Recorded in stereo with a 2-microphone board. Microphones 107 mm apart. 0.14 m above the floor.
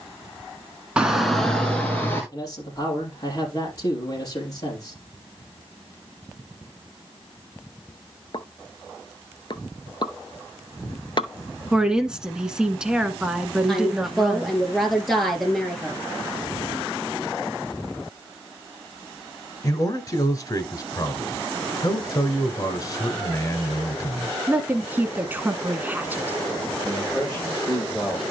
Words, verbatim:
And as to the power, I have that too, in a certain sense. For an instant he seemed terrified, but he I did not run. And would rather die than marry her. In order to illustrate this problem, I will tell you about a certain man known to me. Let them keep their trumpery hatchet.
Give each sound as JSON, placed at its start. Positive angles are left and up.
{"t": 1.0, "sound": "a shout", "side_deg": -10, "distance_m": 1.2}
{"t": 2.3, "sound": "a man speaking", "side_deg": 35, "distance_m": 4.5}
{"t": 8.3, "sound": "a pop", "side_deg": 50, "distance_m": 0.6}
{"t": 11.7, "sound": "a woman speaking", "side_deg": -5, "distance_m": 1.3}
{"t": 13.7, "sound": "a woman speaking", "side_deg": 0, "distance_m": 3.0}
{"t": 19.6, "sound": "a man speaking", "side_deg": 35, "distance_m": 1.5}
{"t": 24.5, "sound": "a woman speaking", "side_deg": -20, "distance_m": 1.0}
{"t": 26.8, "sound": "a man speaking", "side_deg": 25, "distance_m": 6.0}